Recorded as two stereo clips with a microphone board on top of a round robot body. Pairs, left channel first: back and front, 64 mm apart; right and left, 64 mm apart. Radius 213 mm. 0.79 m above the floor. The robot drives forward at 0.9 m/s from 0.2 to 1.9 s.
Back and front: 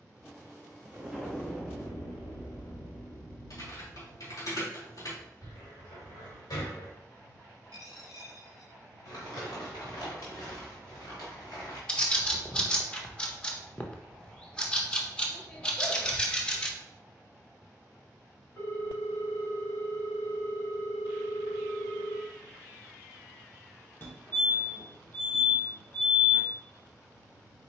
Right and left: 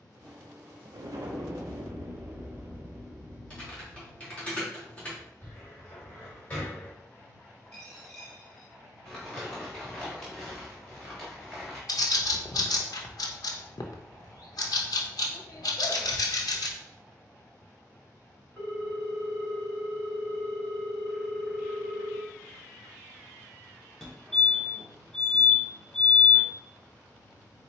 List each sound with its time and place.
0.9 s an explosion: 65° left, 0.6 m; by 4.2 s 140° left, 0.9 m
3.5 s typing on a keyboard: 160° right, 2.5 m
5.4 s a cupboard door: 155° right, 1.6 m
7.7 s a dropped coin: 45° right, 0.6 m
9.1 s crumpling: 170° right, 1.4 m
11.9 s a bird: 105° right, 0.8 m
18.6 s a ringtone: 145° right, 1.7 m
24.0 s a fire alarm: 165° right, 1.6 m